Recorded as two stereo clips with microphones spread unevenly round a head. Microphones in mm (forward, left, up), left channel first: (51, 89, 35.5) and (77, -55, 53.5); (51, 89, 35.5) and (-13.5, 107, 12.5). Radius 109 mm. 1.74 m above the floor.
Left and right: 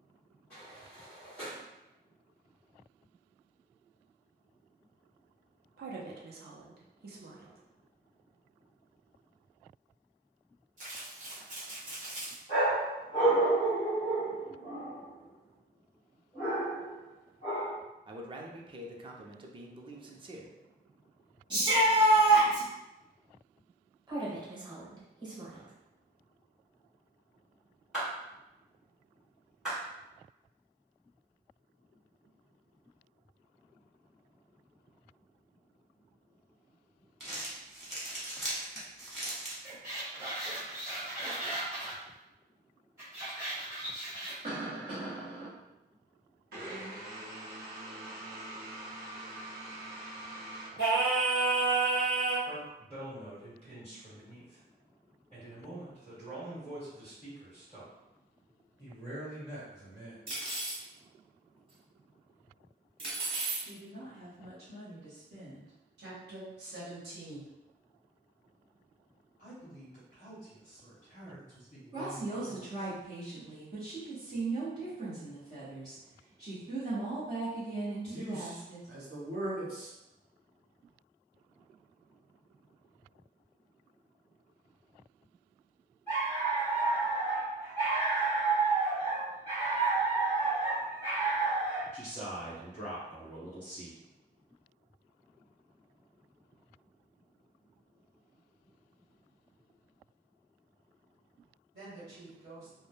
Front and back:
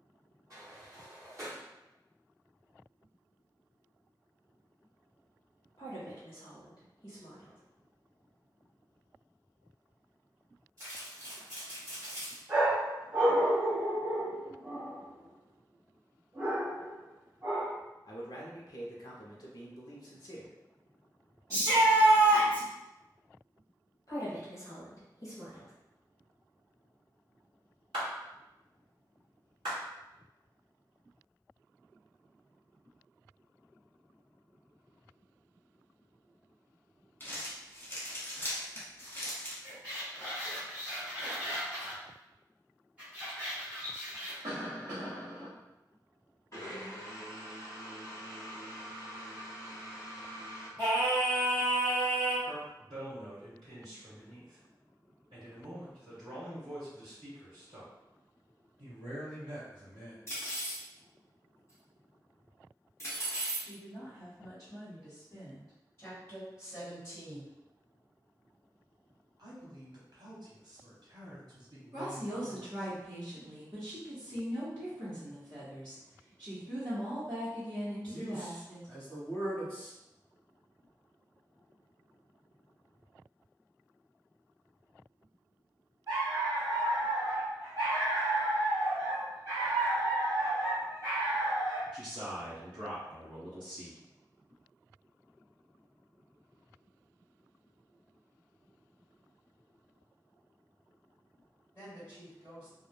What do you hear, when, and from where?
0.5 s a sliding door: 170° right, 0.9 m
5.8 s a woman speaking: 75° right, 0.6 m
10.8 s crumpling: 130° right, 0.7 m
12.5 s a dog barking: 135° left, 1.5 m
18.1 s a man speaking: 25° right, 0.5 m
21.5 s a shout: 130° right, 0.7 m
24.1 s a woman speaking: 25° right, 1.0 m
27.9 s a clap: 165° right, 1.4 m
37.2 s crumpling: straight ahead, 1.0 m
39.6 s a squeak: 90° right, 0.8 m
44.4 s a cough: 145° right, 0.6 m
46.5 s a blender: 85° right, 0.8 m
50.8 s singing: 120° right, 0.8 m
52.5 s a man speaking: 150° right, 1.2 m
58.8 s a man speaking: 150° right, 1.2 m
60.3 s cutlery clinking: 45° right, 1.3 m
63.6 s a woman speaking: 75° right, 1.1 m
66.0 s a woman speaking: 95° right, 1.4 m
69.4 s a woman speaking: 160° left, 0.7 m
71.9 s a woman speaking: 135° right, 0.9 m
78.0 s a man speaking: 95° right, 0.9 m
86.1 s a dog barking: 175° right, 1.4 m
91.9 s a man speaking: 175° right, 1.1 m
101.7 s a woman speaking: 100° right, 1.5 m